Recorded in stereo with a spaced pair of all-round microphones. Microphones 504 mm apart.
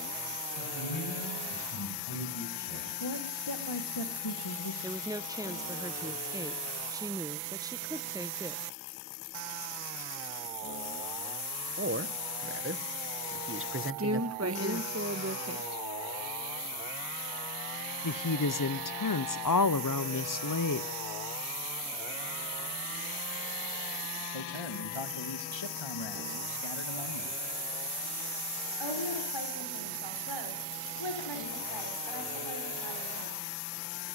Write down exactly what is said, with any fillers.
One step-by-step teaching. There was no chance for her to escape. She knew that she could save Dick. Or, rather, he was presenting Doomed a by inexorable fate. The heat is intense all around this lake. They turned and talked to these ship comrades scattered among them. Oh, we had a fight in the South Road. It wasn't much of a fight, but I suppose it mattered enough.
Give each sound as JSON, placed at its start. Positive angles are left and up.
{"t": 0.6, "sound": "a man speaking", "side_deg": 65, "distance_m": 7.0}
{"t": 3.0, "sound": "a woman speaking", "side_deg": 55, "distance_m": 1.6}
{"t": 4.8, "sound": "a woman speaking", "side_deg": -10, "distance_m": 0.7}
{"t": 11.8, "sound": "a man speaking", "side_deg": -25, "distance_m": 1.0}
{"t": 14.0, "sound": "a woman speaking", "side_deg": -30, "distance_m": 1.3}
{"t": 18.0, "sound": "a woman speaking", "side_deg": 40, "distance_m": 0.7}
{"t": 24.3, "sound": "a man speaking", "side_deg": 60, "distance_m": 1.8}
{"t": 28.8, "sound": "a woman speaking", "side_deg": 55, "distance_m": 5.5}